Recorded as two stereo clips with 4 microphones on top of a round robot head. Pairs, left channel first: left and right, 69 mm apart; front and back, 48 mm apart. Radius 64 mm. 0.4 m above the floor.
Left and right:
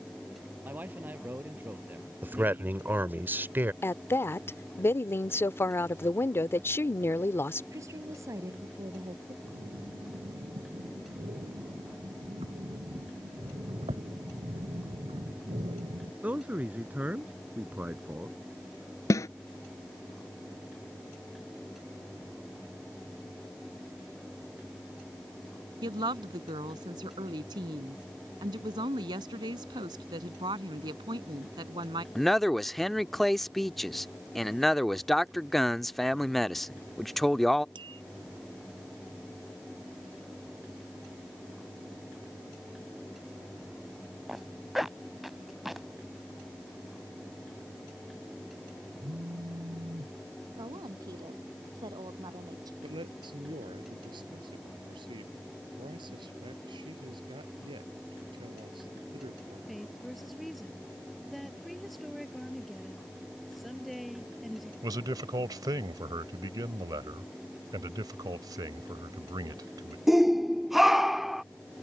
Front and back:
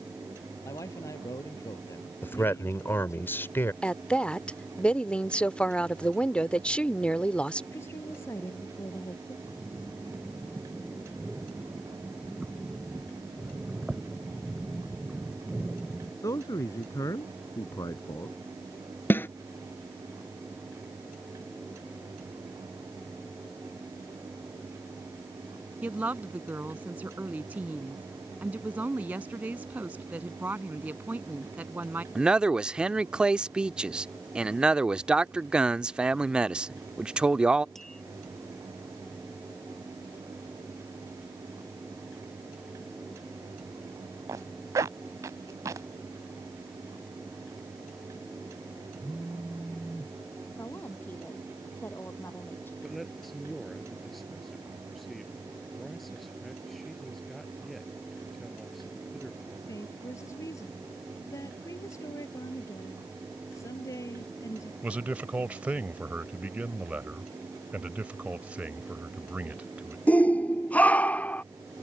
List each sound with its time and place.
0.6 s a man speaking: 25° right
2.2 s a man speaking: 35° right
3.8 s a woman speaking: 55° left
7.7 s a woman speaking: 45° right
9.4 s breathing: 95° right
16.2 s a man speaking: 20° right
19.1 s a snare drum: 45° left
25.8 s a woman speaking: 115° right
32.1 s a man speaking: 175° left
37.8 s tapping: 85° right
44.3 s a zipper: straight behind
49.0 s a phone buzzing: 90° right
50.6 s a woman speaking: 60° right
52.8 s a man speaking: 90° right
59.7 s a woman speaking: straight ahead
64.8 s a man speaking: 115° right
70.1 s a shout: 5° right